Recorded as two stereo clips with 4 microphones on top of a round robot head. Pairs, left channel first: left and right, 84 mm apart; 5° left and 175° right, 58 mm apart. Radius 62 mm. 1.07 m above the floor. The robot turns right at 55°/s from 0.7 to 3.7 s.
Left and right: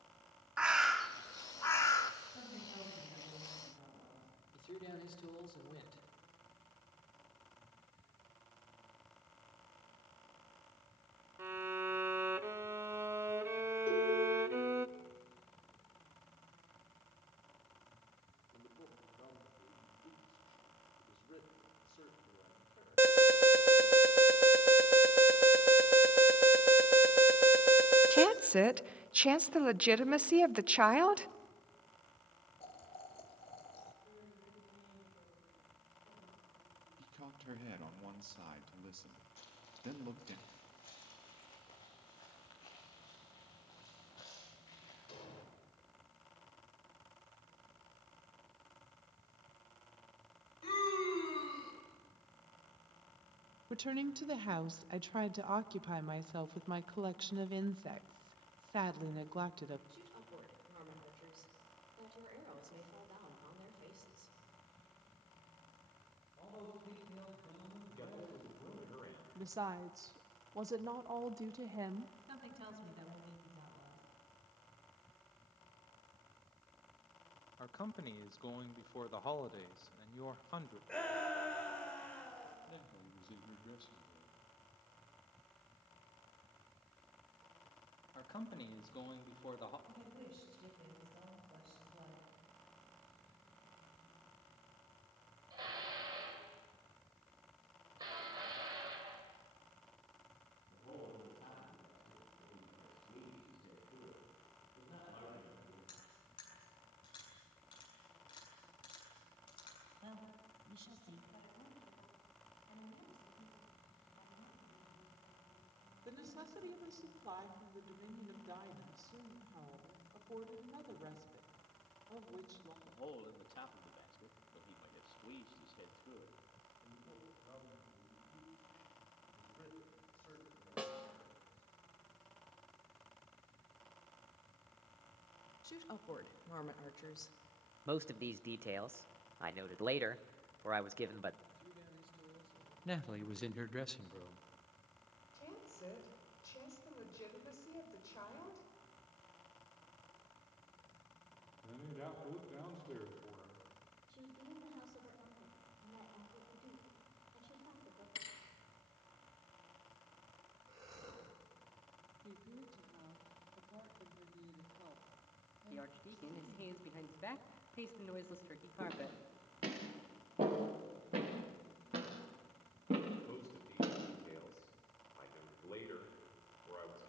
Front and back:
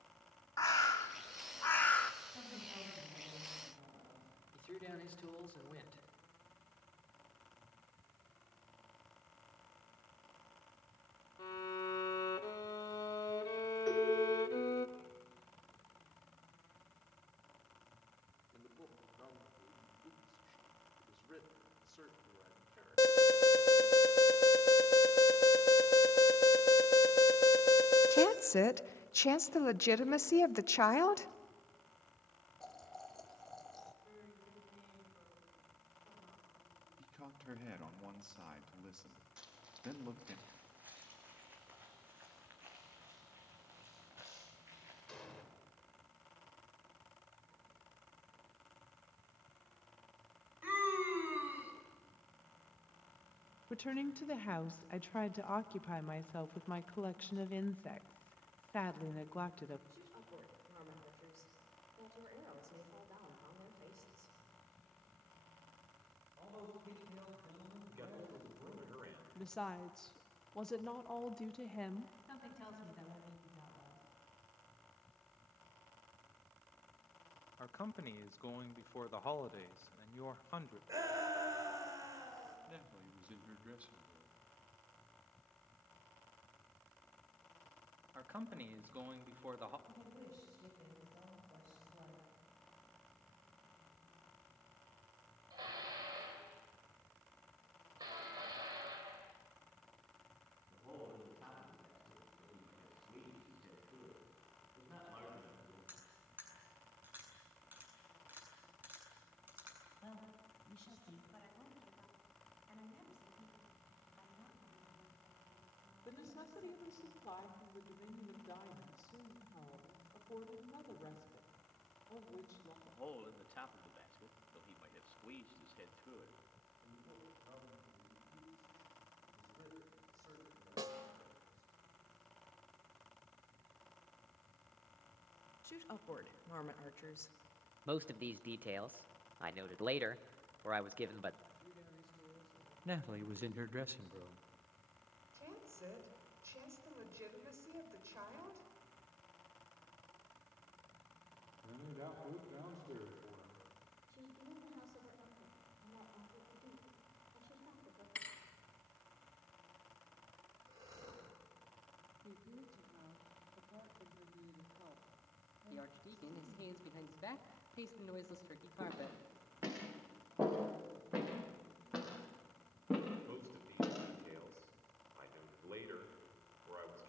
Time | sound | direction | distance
0.6 | a bird | 15° right | 0.7 m
2.3 | a woman speaking | 110° left | 8.5 m
4.5 | a man speaking | 70° left | 3.5 m
11.4 | a violin | 30° right | 0.8 m
13.9 | a ringtone | 90° left | 4 m
18.5 | a man speaking | 100° left | 4 m
23.0 | an alarm | 30° right | 1.5 m
28.1 | a woman speaking | 15° right | 0.6 m
32.6 | boiling | 85° left | 2 m
34.0 | a woman speaking | 85° left | 7 m
37.0 | a man speaking | 95° right | 1.5 m
39.4 | footsteps | 110° left | 3 m
45.1 | an explosion | 85° left | 4 m
50.6 | a scream | 125° left | 7.5 m
53.7 | a woman speaking | 60° right | 0.8 m
59.9 | a woman speaking | 125° right | 4.5 m
66.4 | a man speaking | 145° left | 6 m
67.9 | a man speaking | 145° left | 4.5 m
69.3 | a woman speaking | 70° right | 0.7 m
72.3 | a woman speaking | 75° right | 7 m
77.6 | a man speaking | 45° left | 0.8 m
80.9 | a shout | 170° left | 5 m
82.7 | a man speaking | 120° left | 2 m
88.2 | a man speaking | 130° left | 2.0 m
89.9 | a woman speaking | 130° right | 6 m
95.5 | dishes clattering | 145° right | 3.5 m
100.7 | a man speaking | 115° left | 7.5 m
105.9 | cutlery clinking | 130° left | 7.5 m
110.0 | a woman speaking | 70° right | 7 m
111.3 | a woman speaking | 105° left | 8 m
116.0 | a woman speaking | 40° right | 3 m
122.8 | a man speaking | 70° left | 2 m
126.8 | a man speaking | 165° left | 6 m
130.8 | a snare drum | 170° right | 1.2 m
135.6 | a woman speaking | 45° left | 1.5 m
137.9 | a man speaking | 135° right | 0.6 m
141.5 | a man speaking | 80° right | 5 m
142.8 | a man speaking | 170° left | 0.9 m
145.3 | a woman speaking | 150° left | 3.5 m
151.6 | a man speaking | straight behind | 3 m
154.1 | a woman speaking | 140° right | 4.5 m
158.2 | a thud | 75° left | 3.5 m
160.7 | breathing | 145° right | 7.5 m
162.2 | a woman speaking | 135° right | 2.5 m
165.7 | a man speaking | 25° left | 1.6 m
168.8 | footsteps | 120° right | 7.5 m
173.3 | a man speaking | 150° left | 4 m